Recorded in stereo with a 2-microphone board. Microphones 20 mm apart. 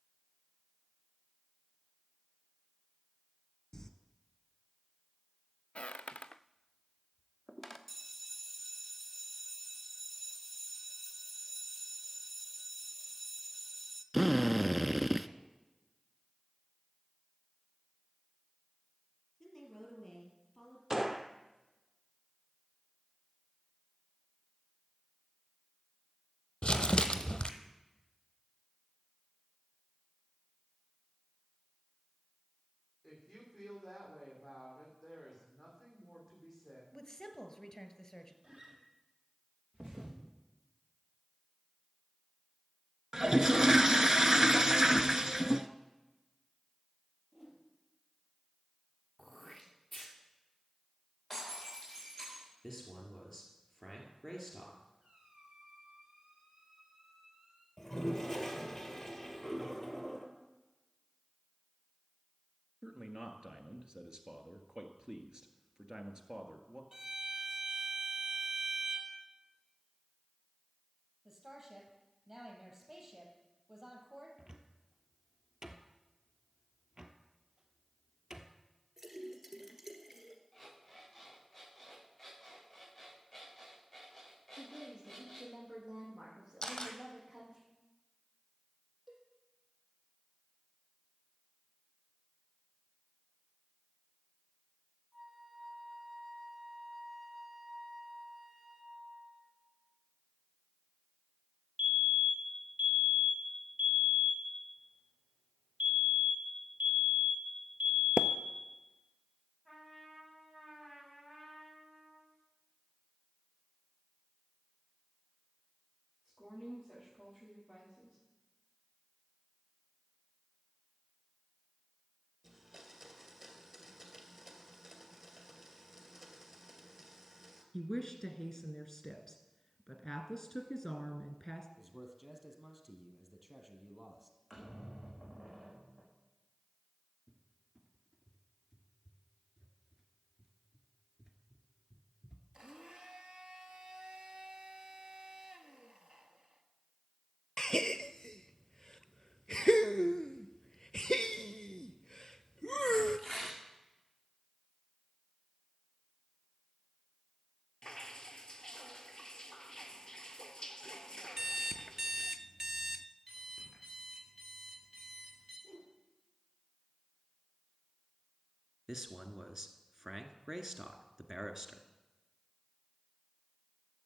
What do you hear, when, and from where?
3.7 s crumpling: 30° left (ahead or behind), 0.9 m
5.8 s footsteps: 80° left, 0.6 m; by 7.8 s centre (ahead or behind), 1.4 m
7.9 s a bell: 10° left (ahead or behind), 0.6 m
14.1 s a drill: 10° right (ahead or behind), 0.5 m
19.4 s a woman speaking: 25° left (ahead or behind), 3 m
20.9 s a gunshot: 20° right (ahead or behind), 1.1 m
26.6 s crumpling: 45° left (ahead or behind), 0.9 m
33.0 s a woman speaking: 5° right (ahead or behind), 6.5 m
36.9 s a woman speaking: 25° left (ahead or behind), 1.5 m
38.4 s a guitar: 50° right (ahead or behind), 2.5 m
39.7 s a thud: 50° right (ahead or behind), 3 m
43.1 s a toilet flushing: 35° right (ahead or behind), 0.5 m
47.3 s a whoosh: 30° right (ahead or behind), 3 m
49.2 s throat clearing: centre (ahead or behind), 2.5 m
51.3 s breaking glass: centre (ahead or behind), 8.5 m
52.6 s a man speaking: 5° right (ahead or behind), 2 m
55.0 s a squeak: 85° right, 5 m
57.8 s a toilet flushing: 10° left (ahead or behind), 2.0 m
62.8 s a man speaking: 45° right (ahead or behind), 1.5 m
66.9 s a violin: 25° right (ahead or behind), 2.5 m
71.2 s a woman speaking: 20° right (ahead or behind), 2.5 m
74.4 s a cupboard door: 30° right (ahead or behind), 1.3 m
79.0 s a splash: 15° right (ahead or behind), 1.8 m
80.5 s an alarm clock: 5° left (ahead or behind), 8 m
84.6 s a woman speaking: 35° right (ahead or behind), 6 m
86.6 s a camera shutter: 25° left (ahead or behind), 1.9 m
89.1 s a cowbell: 25° right (ahead or behind), 3.5 m
95.1 s a flute: 5° right (ahead or behind), 8.5 m
101.8 s a fire alarm: 55° right (ahead or behind), 4.5 m
108.2 s a splash: 60° right (ahead or behind), 0.5 m
109.7 s a trumpet: 10° left (ahead or behind), 7.5 m
116.2 s a woman speaking: 20° right (ahead or behind), 8 m
122.4 s a blender: 20° right (ahead or behind), 2 m
127.7 s a woman speaking: 25° left (ahead or behind), 1.8 m
131.8 s a man speaking: 10° right (ahead or behind), 2.5 m
134.5 s a squeak: 25° right (ahead or behind), 5 m
137.3 s a cupboard door: 30° right (ahead or behind), 1.8 m
142.5 s a blender: 50° right (ahead or behind), 1.4 m
147.6 s a gasp: 35° left (ahead or behind), 0.6 m
153.2 s tearing paper: centre (ahead or behind), 2 m
157.8 s dripping: 35° left (ahead or behind), 0.7 m
161.4 s an alarm clock: 15° right (ahead or behind), 0.6 m
163.3 s an alarm clock: 5° right (ahead or behind), 6 m
165.6 s a whoosh: 30° right (ahead or behind), 2.5 m
168.9 s a man speaking: 25° right (ahead or behind), 1.2 m